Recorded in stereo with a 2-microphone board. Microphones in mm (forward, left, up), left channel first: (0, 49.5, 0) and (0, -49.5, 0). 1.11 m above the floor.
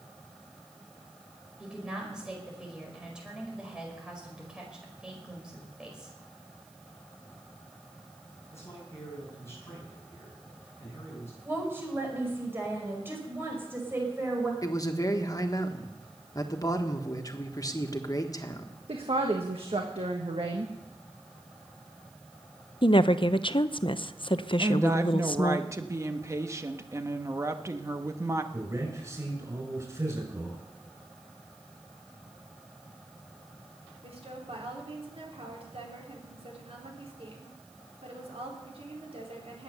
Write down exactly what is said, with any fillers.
He could not mistake the figure, and a turning of the head caused him to catch a faint glimpse of the face. It's like you're constrained here, and Harry was... Won't you let me see Diana just once to say farewell? It was a very high mountain, at the bottom of which we perceived a great town. Six farthings were struck during her reign. He never gave a chance, miss, said Fisher and with I've a little no smile. Right to be impatient in interrupting her with my... The rent seemed almost physical. They strove by all the means in their power to divert him from such an unlucky scheme, but it was all preaching in the desert and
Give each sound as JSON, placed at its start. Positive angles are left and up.
{"t": 1.6, "sound": "a woman speaking", "side_deg": -10, "distance_m": 5.0}
{"t": 8.5, "sound": "a man speaking", "side_deg": 25, "distance_m": 8.0}
{"t": 11.4, "sound": "a woman speaking", "side_deg": -20, "distance_m": 5.0}
{"t": 14.6, "sound": "a man speaking", "side_deg": 35, "distance_m": 1.4}
{"t": 18.9, "sound": "a woman speaking", "side_deg": -70, "distance_m": 1.4}
{"t": 22.8, "sound": "a woman speaking", "side_deg": 55, "distance_m": 0.6}
{"t": 24.6, "sound": "a woman speaking", "side_deg": -30, "distance_m": 1.1}
{"t": 28.5, "sound": "a man speaking", "side_deg": -30, "distance_m": 6.5}
{"t": 34.0, "sound": "a woman speaking", "side_deg": -75, "distance_m": 4.0}